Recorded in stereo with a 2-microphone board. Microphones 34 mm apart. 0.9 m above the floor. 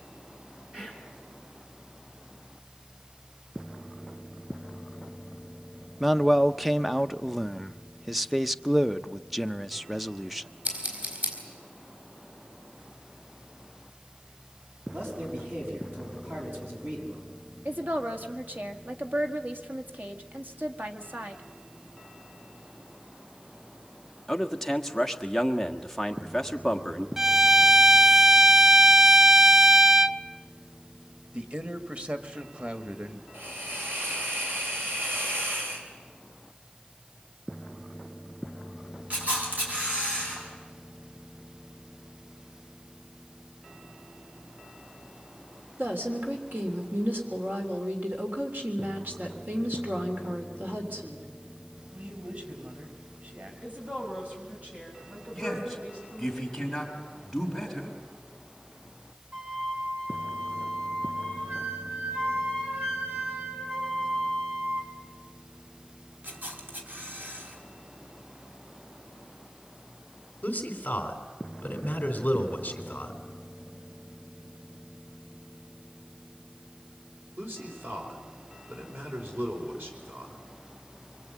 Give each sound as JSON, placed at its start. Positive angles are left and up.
{"t": 0.7, "sound": "whispering", "side_deg": -35, "distance_m": 9.0}
{"t": 6.0, "sound": "a man speaking", "side_deg": -5, "distance_m": 0.7}
{"t": 10.7, "sound": "scissors", "side_deg": -55, "distance_m": 5.0}
{"t": 14.9, "sound": "a man speaking", "side_deg": -85, "distance_m": 6.0}
{"t": 17.6, "sound": "a woman speaking", "side_deg": -60, "distance_m": 1.8}
{"t": 24.3, "sound": "a man speaking", "side_deg": 5, "distance_m": 1.5}
{"t": 27.2, "sound": "a violin", "side_deg": -15, "distance_m": 0.5}
{"t": 31.3, "sound": "a man speaking", "side_deg": -40, "distance_m": 1.5}
{"t": 33.3, "sound": "a hiss", "side_deg": -75, "distance_m": 4.0}
{"t": 39.1, "sound": "a camera shutter", "side_deg": -50, "distance_m": 8.0}
{"t": 45.8, "sound": "a woman speaking", "side_deg": -65, "distance_m": 3.5}
{"t": 51.9, "sound": "a man speaking", "side_deg": -60, "distance_m": 5.0}
{"t": 53.6, "sound": "a woman speaking", "side_deg": -45, "distance_m": 7.0}
{"t": 55.3, "sound": "a man speaking", "side_deg": 0, "distance_m": 5.0}
{"t": 59.3, "sound": "a flute", "side_deg": -85, "distance_m": 6.5}
{"t": 66.2, "sound": "a camera shutter", "side_deg": -60, "distance_m": 3.0}
{"t": 70.4, "sound": "a man speaking", "side_deg": 45, "distance_m": 3.5}
{"t": 77.4, "sound": "a man speaking", "side_deg": -75, "distance_m": 4.0}